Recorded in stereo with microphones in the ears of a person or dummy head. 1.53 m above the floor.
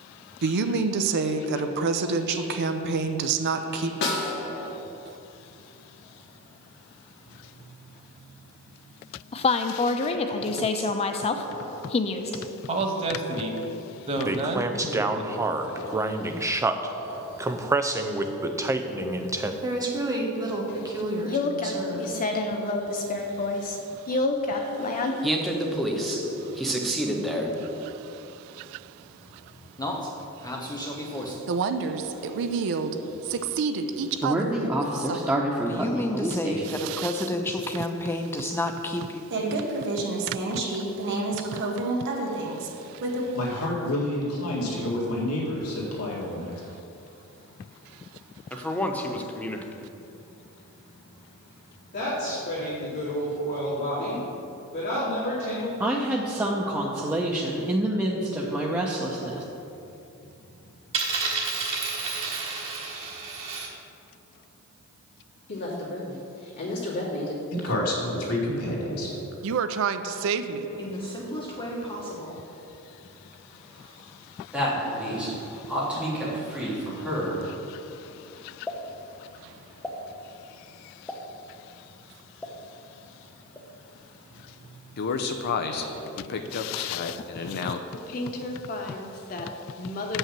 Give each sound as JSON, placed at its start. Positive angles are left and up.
{"t": 0.4, "sound": "a woman speaking", "side_deg": -65, "distance_m": 0.8}
{"t": 4.0, "sound": "a snare drum", "side_deg": 55, "distance_m": 1.6}
{"t": 9.3, "sound": "a woman speaking", "side_deg": 35, "distance_m": 0.7}
{"t": 12.7, "sound": "a man speaking", "side_deg": -30, "distance_m": 1.3}
{"t": 14.2, "sound": "a man speaking", "side_deg": -20, "distance_m": 0.6}
{"t": 19.6, "sound": "a woman speaking", "side_deg": -25, "distance_m": 1.4}
{"t": 21.2, "sound": "a woman speaking", "side_deg": 40, "distance_m": 1.0}
{"t": 25.2, "sound": "a man speaking", "side_deg": 0, "distance_m": 1.0}
{"t": 29.8, "sound": "a man speaking", "side_deg": 15, "distance_m": 1.2}
{"t": 31.5, "sound": "a woman speaking", "side_deg": -55, "distance_m": 0.5}
{"t": 34.2, "sound": "a man speaking", "side_deg": -10, "distance_m": 0.8}
{"t": 35.7, "sound": "a woman speaking", "side_deg": 15, "distance_m": 0.7}
{"t": 39.3, "sound": "a woman speaking", "side_deg": -65, "distance_m": 1.7}
{"t": 43.4, "sound": "a man speaking", "side_deg": 85, "distance_m": 1.9}
{"t": 48.5, "sound": "a man speaking", "side_deg": 15, "distance_m": 0.9}
{"t": 51.9, "sound": "a woman speaking", "side_deg": 45, "distance_m": 2.5}
{"t": 55.8, "sound": "a woman speaking", "side_deg": -10, "distance_m": 0.6}
{"t": 60.9, "sound": "a dropped coin", "side_deg": -35, "distance_m": 1.4}
{"t": 65.5, "sound": "a woman speaking", "side_deg": 50, "distance_m": 2.5}
{"t": 67.5, "sound": "a man speaking", "side_deg": 90, "distance_m": 2.5}
{"t": 69.4, "sound": "a woman speaking", "side_deg": -65, "distance_m": 0.6}
{"t": 70.8, "sound": "a woman speaking", "side_deg": 20, "distance_m": 1.5}
{"t": 74.5, "sound": "a man speaking", "side_deg": -10, "distance_m": 3.0}
{"t": 78.7, "sound": "a pop", "side_deg": 5, "distance_m": 0.9}
{"t": 85.0, "sound": "a man speaking", "side_deg": 50, "distance_m": 0.7}
{"t": 87.9, "sound": "a woman speaking", "side_deg": 50, "distance_m": 1.0}